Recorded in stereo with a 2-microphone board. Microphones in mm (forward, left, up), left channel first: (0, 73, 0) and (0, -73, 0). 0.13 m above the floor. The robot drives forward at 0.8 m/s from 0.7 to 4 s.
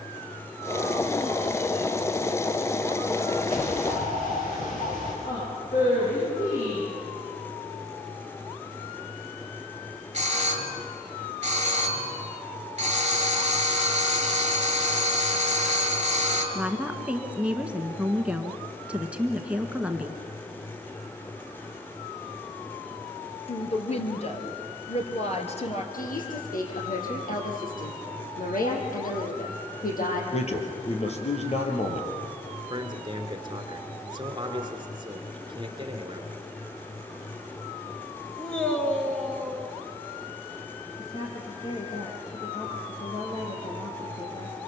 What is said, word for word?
Right about face, neighbors, and home we go, to the tune of Hail Columbia. Through the window, replied to Marquise to speak of her two elder sisters, Maria and Elizabeth, who died... Rachel, we must lose not a moment. Fern's a damn good talker. So obviously sincere, you can't get anywhere with him. It's not necessary that to the top of such a low level for lots of people.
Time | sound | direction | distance
3.5 | a bird | 70° left (ahead or behind) | 9 m
5.2 | a woman speaking | 80° left | 8 m
10.1 | a doorbell | 50° right (ahead or behind) | 2.5 m
16.6 | a woman speaking | 10° right (ahead or behind) | 1.4 m
23.5 | a woman speaking | 45° left (ahead or behind) | 2.5 m
25.9 | a woman speaking | 75° left (ahead or behind) | 4.5 m
30.3 | a man speaking | 45° left (ahead or behind) | 3.5 m
32.7 | a man speaking | 30° right (ahead or behind) | 1.8 m
38.4 | a man speaking | 5° left (ahead or behind) | 2 m
41.0 | a woman speaking | 35° left (ahead or behind) | 3 m